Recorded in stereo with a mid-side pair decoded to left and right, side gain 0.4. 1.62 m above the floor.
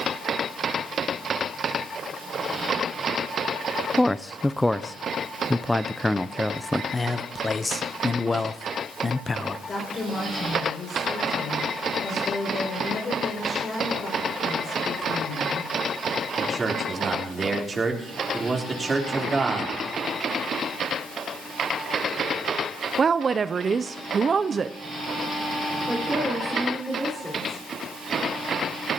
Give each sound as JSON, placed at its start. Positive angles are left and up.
{"t": 4.0, "sound": "a man speaking", "azimuth_deg": 15, "distance_m": 0.6}
{"t": 6.9, "sound": "a man speaking", "azimuth_deg": 30, "distance_m": 0.8}
{"t": 9.7, "sound": "a woman speaking", "azimuth_deg": 45, "distance_m": 6.0}
{"t": 16.4, "sound": "a man speaking", "azimuth_deg": -35, "distance_m": 4.0}
{"t": 23.0, "sound": "a woman speaking", "azimuth_deg": -45, "distance_m": 0.6}
{"t": 25.9, "sound": "a woman speaking", "azimuth_deg": 5, "distance_m": 5.0}